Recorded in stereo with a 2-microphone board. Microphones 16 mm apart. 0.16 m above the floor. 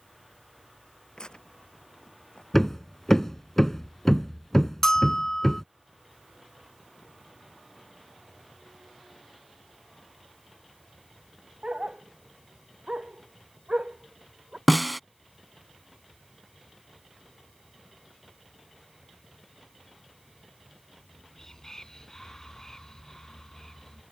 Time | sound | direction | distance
1.2 | tearing paper | 60° left (ahead or behind) | ?
2.5 | hammering | 20° left (ahead or behind) | ?
4.8 | a bell | 30° left (ahead or behind) | ?
11.6 | a dog barking | 65° right (ahead or behind) | ?
14.7 | a snare drum | centre (ahead or behind) | ?
21.0 | whispering | 35° left (ahead or behind) | ?